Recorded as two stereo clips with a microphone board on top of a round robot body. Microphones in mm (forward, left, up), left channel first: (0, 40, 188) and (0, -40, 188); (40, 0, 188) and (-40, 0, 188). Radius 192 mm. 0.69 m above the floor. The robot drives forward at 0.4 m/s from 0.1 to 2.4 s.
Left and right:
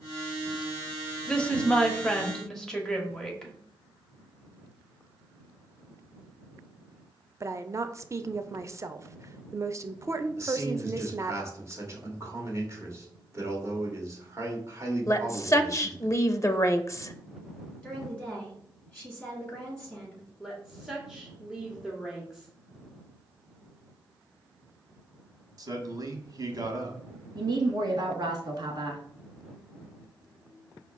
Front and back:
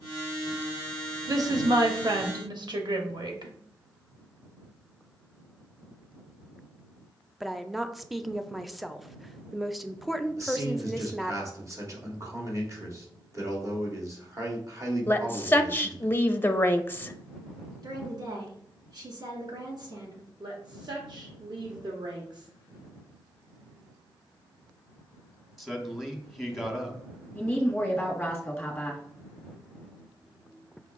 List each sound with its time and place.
1.3 s a woman speaking: 160° left, 0.7 m; by 3.5 s 170° left, 1.1 m
7.4 s a woman speaking: 90° right, 0.5 m
10.4 s a man speaking: 140° right, 1.5 m
15.1 s a woman speaking: 55° left, 0.5 m
17.8 s a woman speaking: 165° left, 2 m
20.4 s a woman speaking: 175° right, 0.8 m
25.6 s a man speaking: 90° right, 1.1 m
27.4 s a woman speaking: 85° right, 1.2 m